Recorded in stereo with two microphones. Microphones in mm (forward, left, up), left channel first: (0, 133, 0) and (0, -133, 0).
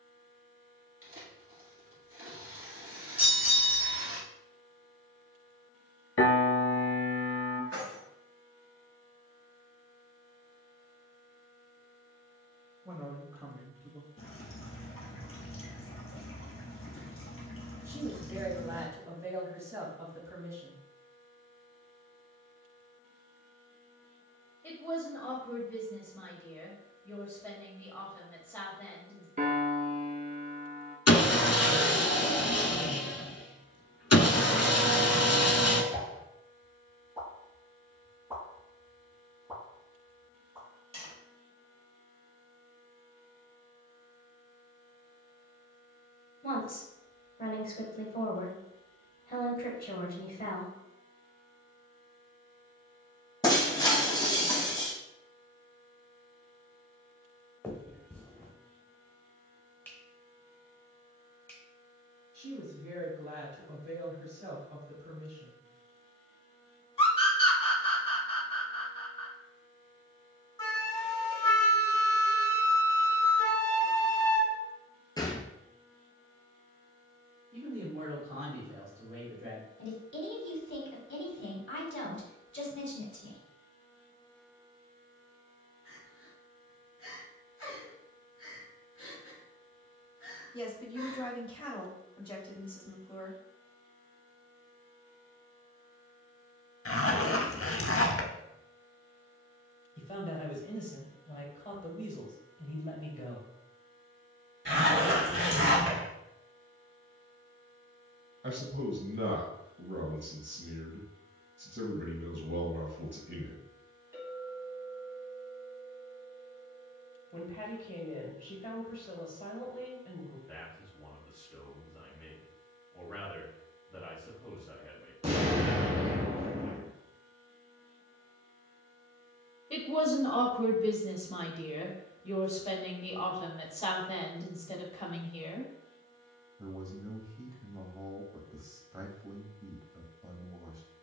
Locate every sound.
1.0 s tearing paper: 60° right (ahead or behind), 1.8 m
3.2 s a bell: 5° right (ahead or behind), 2 m
6.2 s a piano: 65° left (ahead or behind), 0.9 m
7.7 s keys jangling: 70° right (ahead or behind), 1.6 m
12.8 s a man speaking: 10° right (ahead or behind), 0.9 m
14.2 s dripping: 60° left (ahead or behind), 1.3 m
17.9 s a woman speaking: 10° right (ahead or behind), 1.4 m
24.6 s a woman speaking: 10° left (ahead or behind), 1.2 m
29.4 s a piano: 35° right (ahead or behind), 0.6 m
31.1 s sawing: 75° left (ahead or behind), 0.6 m
35.9 s a pop: 10° right (ahead or behind), 1.8 m
40.9 s tapping: 25° right (ahead or behind), 2.5 m
46.4 s a woman speaking: 35° left (ahead or behind), 1.2 m
53.4 s breaking glass: 15° left (ahead or behind), 1.0 m
57.6 s a finger snap: 10° left (ahead or behind), 1.1 m
62.3 s a woman speaking: 40° right (ahead or behind), 1.2 m
67.0 s a scream: 20° left (ahead or behind), 0.9 m
70.6 s a flute: 15° left (ahead or behind), 1.1 m
75.2 s a gunshot: 15° left (ahead or behind), 0.9 m
77.5 s a man speaking: 35° right (ahead or behind), 1.8 m
79.8 s a woman speaking: 45° left (ahead or behind), 1.6 m
85.8 s crying: 70° left (ahead or behind), 2 m
90.5 s a woman speaking: 20° left (ahead or behind), 1.0 m
96.8 s a zipper: 60° left (ahead or behind), 0.5 m
100.0 s a man speaking: 30° left (ahead or behind), 1.2 m
104.7 s a zipper: 50° right (ahead or behind), 2 m
108.4 s a man speaking: 45° right (ahead or behind), 1.6 m
114.1 s a clink: 10° right (ahead or behind), 1.6 m
117.3 s a woman speaking: 30° left (ahead or behind), 1.5 m
120.5 s a man speaking: 15° left (ahead or behind), 1.6 m
125.2 s an explosion: 25° right (ahead or behind), 1.5 m
129.7 s a woman speaking: 25° left (ahead or behind), 0.9 m
136.6 s a man speaking: 15° right (ahead or behind), 1.1 m